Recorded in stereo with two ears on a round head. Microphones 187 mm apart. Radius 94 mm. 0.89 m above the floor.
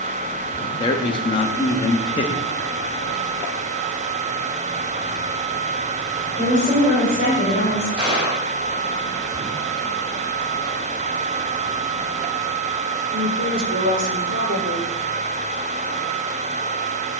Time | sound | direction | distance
0.8 | a man speaking | 25° left (ahead or behind) | 1.1 m
6.4 | a woman speaking | 30° right (ahead or behind) | 3.5 m
8.0 | a gunshot | 25° right (ahead or behind) | 2.5 m
13.1 | a woman speaking | 70° right (ahead or behind) | 2.5 m